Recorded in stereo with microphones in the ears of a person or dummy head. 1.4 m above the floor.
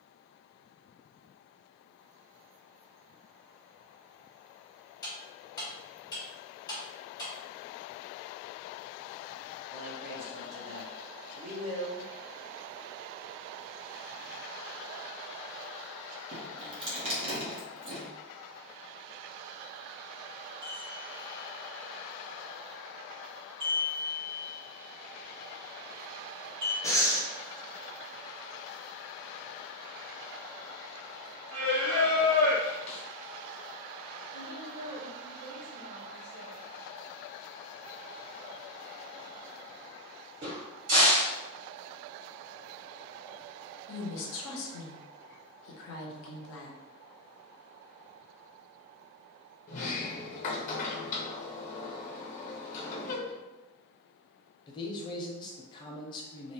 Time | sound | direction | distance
5.0 | cutlery clinking | 20° left (ahead or behind) | 1.1 m
9.7 | a man speaking | 60° right (ahead or behind) | 1.5 m
16.3 | dripping | 35° right (ahead or behind) | 0.9 m
20.6 | a chime | 75° right (ahead or behind) | 1.4 m
26.8 | breathing | 15° left (ahead or behind) | 0.5 m
31.5 | singing | 5° left (ahead or behind) | 0.6 m
32.9 | a snare drum | 35° left (ahead or behind) | 0.6 m
34.3 | a woman speaking | 80° right | 0.8 m
40.4 | a crack | 45° right (ahead or behind) | 1.8 m
43.9 | a woman speaking | 65° left (ahead or behind) | 0.7 m
49.7 | a sliding door | 45° left (ahead or behind) | 0.7 m
54.7 | a man speaking | 25° left (ahead or behind) | 0.6 m